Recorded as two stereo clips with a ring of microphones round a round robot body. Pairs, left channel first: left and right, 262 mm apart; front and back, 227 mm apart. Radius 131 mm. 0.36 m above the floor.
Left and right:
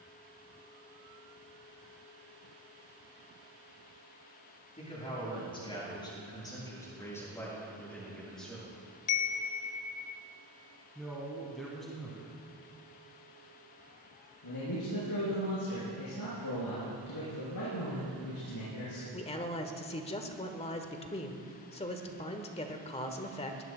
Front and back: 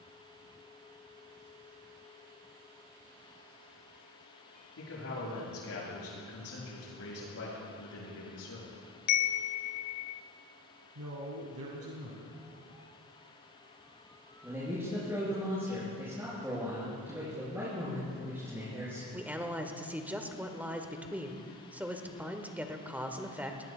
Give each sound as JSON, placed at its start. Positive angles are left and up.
{"t": 4.8, "sound": "a man speaking", "azimuth_deg": 25, "distance_m": 7.5}
{"t": 9.1, "sound": "a chime", "azimuth_deg": 35, "distance_m": 0.7}
{"t": 10.9, "sound": "a man speaking", "azimuth_deg": 180, "distance_m": 3.0}
{"t": 14.4, "sound": "a man speaking", "azimuth_deg": 100, "distance_m": 6.5}
{"t": 19.1, "sound": "a man speaking", "azimuth_deg": 110, "distance_m": 1.3}